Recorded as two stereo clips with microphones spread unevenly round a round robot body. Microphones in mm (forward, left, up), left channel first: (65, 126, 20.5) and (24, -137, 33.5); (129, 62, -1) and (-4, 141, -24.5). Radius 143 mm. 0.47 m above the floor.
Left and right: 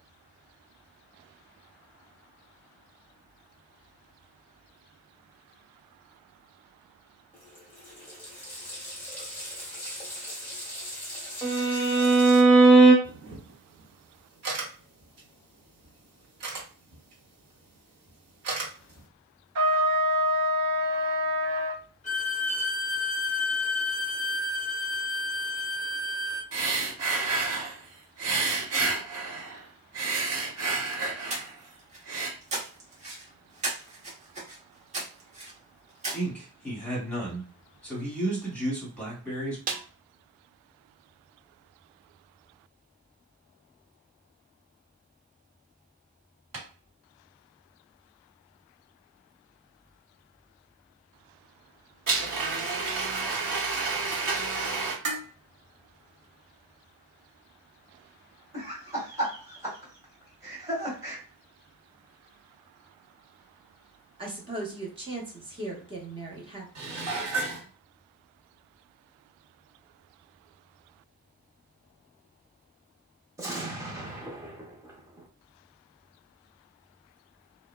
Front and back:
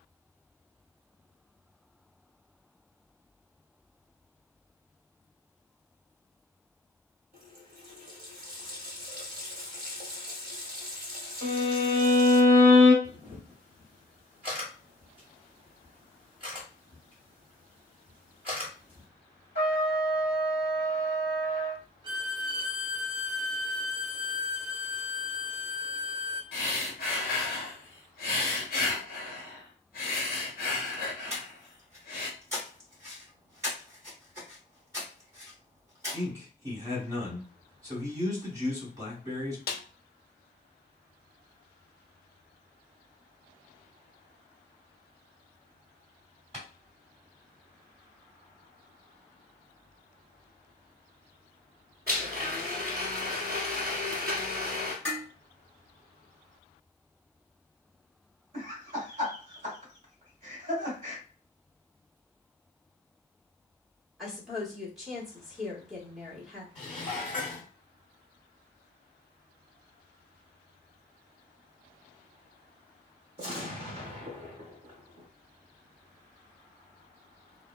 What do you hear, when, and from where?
7.3 s a running tap: 160° left, 1.1 m
11.4 s a violin: 175° right, 0.8 m
13.0 s a camera shutter: 130° right, 1.0 m
19.6 s a trumpet: 80° right, 1.2 m
22.0 s a violin: 125° left, 0.9 m
26.5 s breathing: 75° right, 1.1 m
31.3 s breathing: 155° right, 0.8 m
36.1 s a man speaking: 155° left, 1.1 m
39.7 s a snare drum: 40° right, 0.5 m
46.5 s tapping: 115° right, 1.7 m
52.1 s a blender: 130° right, 0.9 m
55.0 s dishes clattering: 95° right, 1.0 m
58.5 s laughter: straight behind, 1.3 m
64.2 s a woman speaking: 145° right, 0.7 m
66.8 s dishes clattering: 105° right, 1.4 m
73.4 s an explosion: straight behind, 0.5 m